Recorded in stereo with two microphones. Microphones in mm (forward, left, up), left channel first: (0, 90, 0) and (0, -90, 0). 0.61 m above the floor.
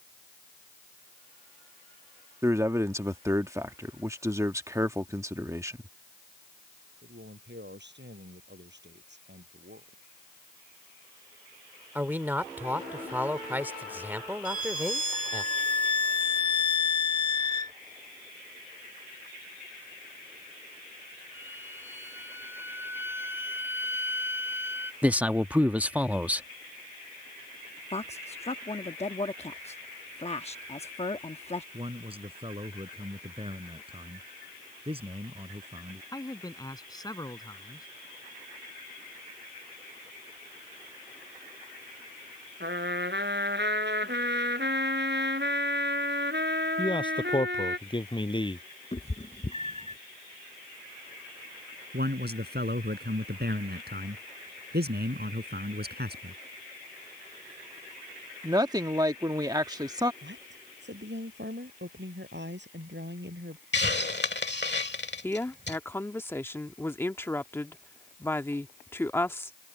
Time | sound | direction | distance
2.4 | a man speaking | 15° right (ahead or behind) | ?
7.0 | a man speaking | 80° right | ?
11.9 | a man speaking | 10° right (ahead or behind) | ?
14.4 | a violin | 25° left (ahead or behind) | ?
21.3 | a violin | 10° right (ahead or behind) | ?
25.0 | a man speaking | 10° right (ahead or behind) | ?
27.9 | a woman speaking | 35° left (ahead or behind) | ?
31.7 | a man speaking | 30° right (ahead or behind) | ?
36.1 | a man speaking | 20° left (ahead or behind) | ?
42.6 | a trumpet | 75° right (ahead or behind) | ?
46.8 | a man speaking | 25° left (ahead or behind) | ?
48.9 | a cat meowing | 35° left (ahead or behind) | ?
51.9 | a man speaking | 65° right (ahead or behind) | ?
58.4 | a woman speaking | 20° right (ahead or behind) | ?
60.2 | a woman speaking | 85° right | ?
63.7 | a hiss | 75° left (ahead or behind) | ?
65.2 | a woman speaking | 15° left (ahead or behind) | ?